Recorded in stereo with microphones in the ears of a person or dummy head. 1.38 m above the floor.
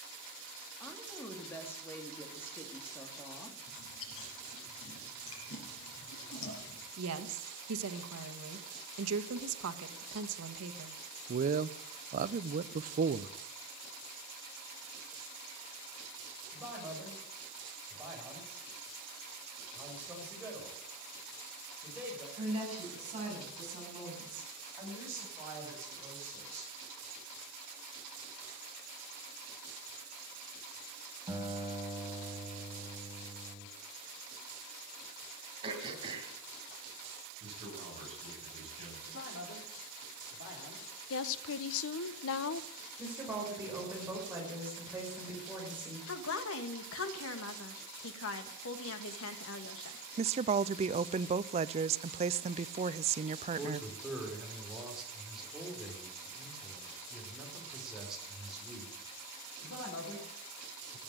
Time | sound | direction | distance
0.8 | a woman speaking | 15° left (ahead or behind) | 2.5 m
3.7 | chewing | 75° left (ahead or behind) | 5.5 m
7.0 | a woman speaking | 85° right | 1.5 m
11.3 | a man speaking | 40° right (ahead or behind) | 0.6 m
16.5 | a man speaking | 10° right (ahead or behind) | 6 m
22.4 | a woman speaking | 35° right (ahead or behind) | 10 m
24.8 | a woman speaking | 15° right (ahead or behind) | 9.5 m
31.3 | a guitar | 20° right (ahead or behind) | 2 m
35.6 | throat clearing | 25° right (ahead or behind) | 3 m
37.4 | a man speaking | 35° right (ahead or behind) | 7.5 m
39.1 | a man speaking | 60° left (ahead or behind) | 4 m
41.1 | a woman speaking | 75° left (ahead or behind) | 0.9 m
43.0 | a woman speaking | 10° right (ahead or behind) | 4.5 m
46.1 | a woman speaking | 70° left (ahead or behind) | 1.9 m
50.2 | a woman speaking | 30° right (ahead or behind) | 0.5 m
53.6 | a man speaking | centre (ahead or behind) | 4 m
59.6 | a man speaking | 75° left (ahead or behind) | 6.5 m